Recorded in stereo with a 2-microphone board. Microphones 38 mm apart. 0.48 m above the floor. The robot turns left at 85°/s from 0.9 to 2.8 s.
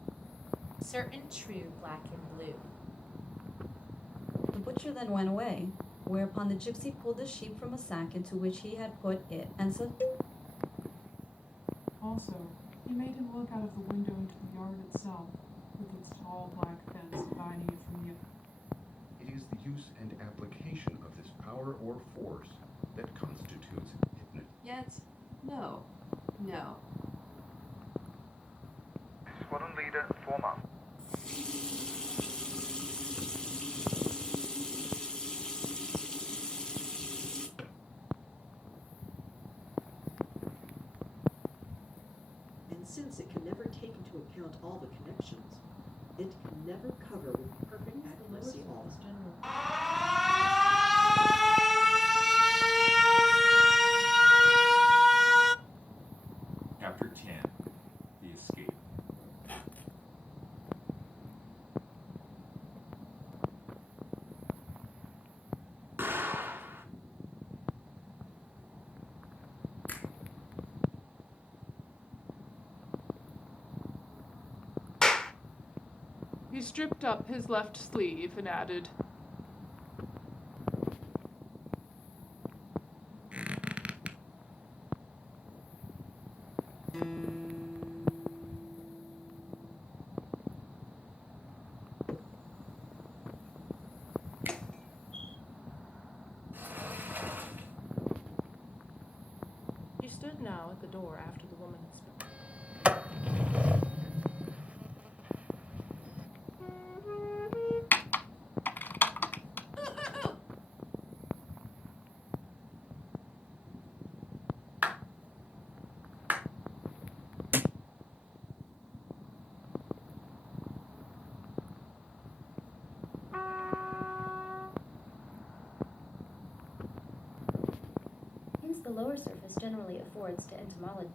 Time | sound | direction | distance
0.8 | a woman speaking | 15° left | 1.9 m
4.5 | a woman speaking | 25° left (ahead or behind) | 2.5 m
10.0 | a cowbell | 65° left (ahead or behind) | 0.6 m
12.0 | a woman speaking | 70° left (ahead or behind) | 3.5 m
17.1 | dishes clattering | 50° right (ahead or behind) | 6 m
19.2 | a man speaking | 35° right (ahead or behind) | 2 m
24.6 | a woman speaking | 25° right (ahead or behind) | 4 m
29.3 | a man speaking | 20° right (ahead or behind) | 0.7 m
31.0 | a running tap | 20° left (ahead or behind) | 3 m
37.6 | a drawer | centre (ahead or behind) | 3 m
42.7 | a man speaking | centre (ahead or behind) | 5.5 m
47.9 | a woman speaking | 40° right (ahead or behind) | 5 m
49.4 | an alarm | 5° right (ahead or behind) | 0.5 m
56.8 | a man speaking | 60° right (ahead or behind) | 4 m
59.4 | a squeak | 45° left (ahead or behind) | 1.4 m
66.0 | an explosion | 80° right | 3.5 m
69.9 | a finger snap | 50° left (ahead or behind) | 4 m
75.0 | a clap | 20° left (ahead or behind) | 1.4 m
76.5 | a woman speaking | 30° left (ahead or behind) | 1.1 m
83.3 | a squeak | 35° right (ahead or behind) | 0.9 m
86.9 | a guitar | 10° left (ahead or behind) | 2 m
92.1 | a crack | 25° left (ahead or behind) | 1.0 m
94.5 | a camera shutter | 70° right (ahead or behind) | 2 m
96.5 | a sliding door | 65° right (ahead or behind) | 3 m
100.0 | a woman speaking | 45° left (ahead or behind) | 1.5 m
102.2 | a sliding door | 35° right (ahead or behind) | 0.5 m
106.6 | a flute | 35° left (ahead or behind) | 0.9 m
107.9 | typing on a keyboard | 65° left (ahead or behind) | 0.9 m
109.8 | laughter | 20° left (ahead or behind) | 3.5 m
114.8 | a clap | 45° right (ahead or behind) | 3.5 m
117.5 | a thud | 65° right (ahead or behind) | 0.7 m
123.3 | a trumpet | 25° right (ahead or behind) | 1.7 m
128.6 | a woman speaking | 55° left (ahead or behind) | 2.5 m